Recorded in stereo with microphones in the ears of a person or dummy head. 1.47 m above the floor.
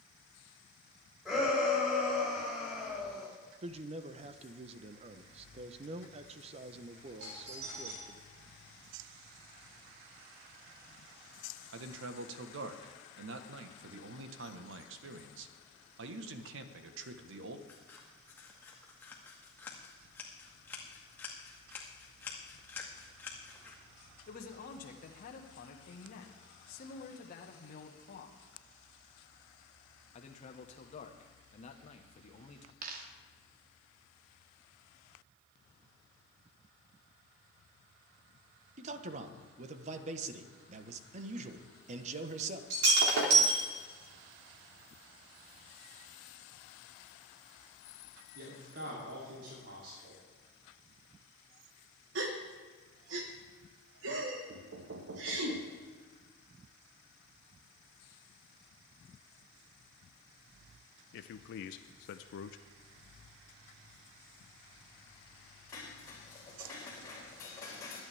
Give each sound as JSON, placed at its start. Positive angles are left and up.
{"t": 1.2, "sound": "a shout", "side_deg": 5, "distance_m": 7.0}
{"t": 3.6, "sound": "a man speaking", "side_deg": -45, "distance_m": 0.9}
{"t": 7.2, "sound": "a doorbell", "side_deg": -85, "distance_m": 6.0}
{"t": 11.7, "sound": "a man speaking", "side_deg": -80, "distance_m": 1.2}
{"t": 17.7, "sound": "scissors", "side_deg": 15, "distance_m": 2.0}
{"t": 24.3, "sound": "a man speaking", "side_deg": 55, "distance_m": 1.6}
{"t": 30.1, "sound": "a man speaking", "side_deg": 45, "distance_m": 1.3}
{"t": 32.8, "sound": "a dropped coin", "side_deg": -50, "distance_m": 1.5}
{"t": 38.8, "sound": "a man speaking", "side_deg": -50, "distance_m": 1.1}
{"t": 42.7, "sound": "breaking glass", "side_deg": -75, "distance_m": 2.0}
{"t": 48.4, "sound": "a man speaking", "side_deg": -65, "distance_m": 3.0}
{"t": 52.1, "sound": "a gasp", "side_deg": -65, "distance_m": 1.6}
{"t": 54.5, "sound": "knocking", "side_deg": -60, "distance_m": 1.4}
{"t": 61.1, "sound": "a man speaking", "side_deg": 65, "distance_m": 0.7}
{"t": 65.7, "sound": "dishes clattering", "side_deg": 25, "distance_m": 4.5}